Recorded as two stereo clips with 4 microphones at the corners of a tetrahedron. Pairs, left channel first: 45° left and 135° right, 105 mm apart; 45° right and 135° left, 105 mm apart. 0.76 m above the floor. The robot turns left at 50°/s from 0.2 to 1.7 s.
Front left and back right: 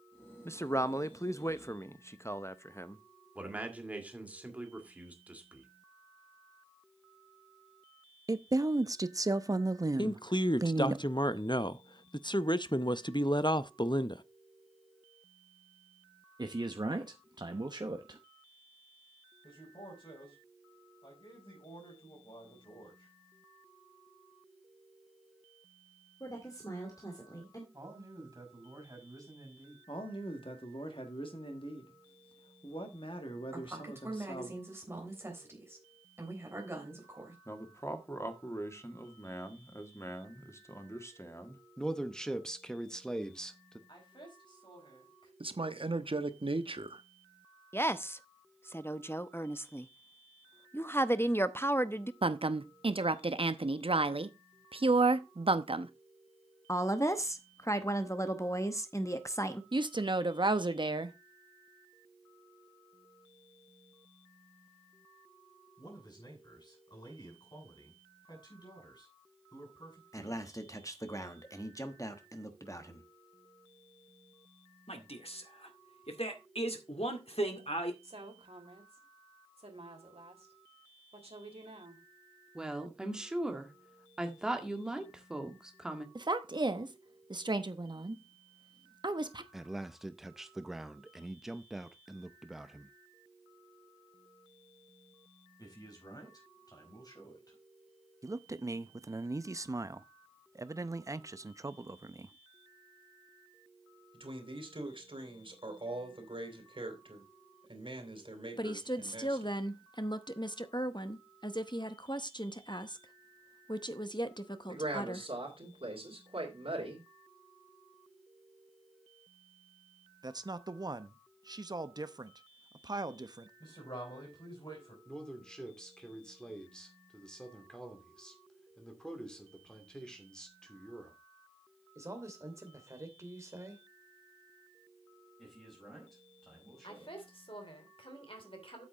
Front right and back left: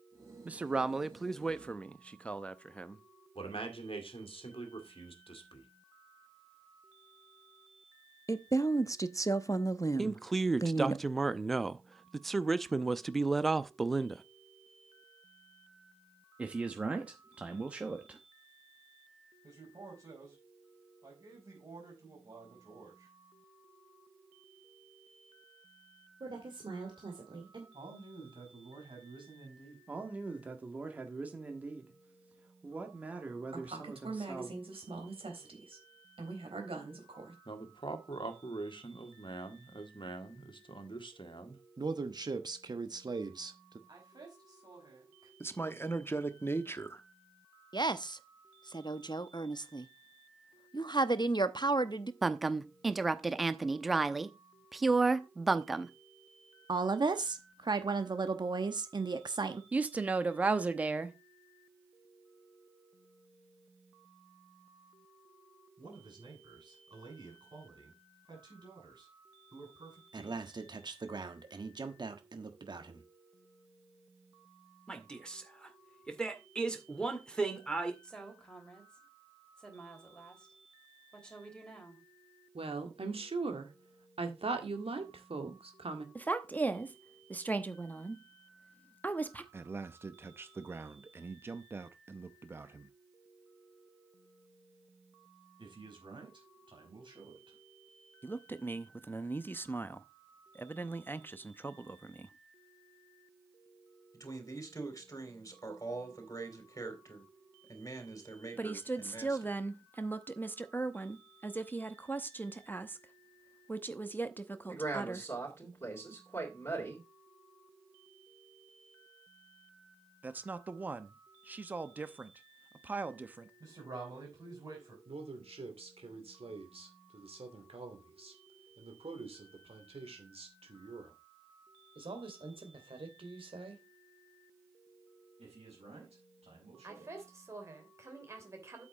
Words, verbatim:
Mister Romilly, please wait for me, she called after him. But imagination simply refused to speak. It balanced itself on the limb. It seemed clear to Doctor Martineau that Sir Richmond was to be let off Belinda. If he is right, time will show it. His report says, I gave the order to apply the torch. Rebecca smiled pleasantly, and all knew that the Lord had risen indeed. All knew that the Lord had risen indeed. What matter whether some of them saw... Our pockets were magazines of small necessities, and we had our guns, of course. Now the proper operation of man as man is to understand. Northern ships carried slaves to... I first saw her. It's my energetic nature. Yes, said Ojo earnestly. You have it in your power to do... Bunkum, interrupted Anthony dryly. Pure bunkum. All of us? Cried one of the little boys in the excitement. Used to know the rouser dare. One of his neighbors, a lady of quality, had two daughters who were perfect. At last it touched the ground, and he jumped out and looked about him. My dear sir, if there is one thing I... So, comrades, said Miles at last, what shall we do now? Well, I'm sure. I thought you liked folks, comment. The fact is, the stranger went on, I was... At last it touched the ground, and he jumped out and looked about him. If he is right, time will show it. He looked at me with an uneasy smile, evidently anxious and troubled over me. Between these two extremes are all the grades of character, and man is their maker. But he stood still then, and looked at Mister Irwin, as if he had a question to ask, which it was yet difficult to utter. The ground was soft in places, quite muddy. That's not the one. She's all different. A pile different. Mister Romilly, please wait for... Northern ships carried slaves to the southern colonies, and the produce of the plantations to Europe. Is all this unsympathetic, do you say? If he is right, time will show. I first saw her coming out of a cupboard.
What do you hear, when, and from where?
0.5 s a man speaking: 80° left, 0.6 m; by 3.0 s 15° left, 0.6 m
3.4 s a man speaking: 60° right, 2 m
8.3 s a woman speaking: 90° right, 0.7 m
10.0 s a man speaking: 40° left, 0.5 m
16.4 s a man speaking: 150° right, 0.9 m
19.4 s a man speaking: 85° left, 5 m
26.2 s a woman speaking: 100° left, 2 m
27.7 s a man speaking: 170° left, 6 m
29.9 s a man speaking: 60° left, 1.9 m
33.5 s a woman speaking: 160° left, 3.5 m
37.5 s a man speaking: 15° right, 1.6 m
41.8 s a man speaking: 125° left, 1.1 m
43.9 s a woman speaking: 85° left, 5.5 m
45.4 s a man speaking: 110° right, 0.9 m
47.7 s a woman speaking: 20° right, 0.7 m
52.2 s a woman speaking: 135° right, 0.7 m
56.7 s a woman speaking: 100° left, 0.8 m
59.7 s a woman speaking: 155° right, 0.9 m
65.8 s a man speaking: 90° left, 6.5 m
70.1 s a man speaking: 100° left, 1.3 m
74.9 s a man speaking: 35° left, 1.9 m
78.0 s a woman speaking: 125° right, 3.5 m
82.5 s a woman speaking: 140° left, 1.9 m
86.2 s a woman speaking: 115° right, 1.1 m
89.5 s a man speaking: 145° left, 0.6 m
95.6 s a man speaking: 95° left, 4.5 m
98.2 s a man speaking: 100° right, 0.5 m
104.1 s a man speaking: 105° right, 3.5 m
108.6 s a woman speaking: 20° left, 0.8 m
114.7 s a man speaking: 110° right, 3.5 m
120.2 s a man speaking: 160° right, 0.8 m
123.6 s a man speaking: 85° left, 5.5 m
125.0 s a man speaking: 130° left, 2.5 m
131.9 s a man speaking: 165° left, 2.5 m
135.4 s a man speaking: 135° left, 5 m
136.8 s a woman speaking: 75° left, 3 m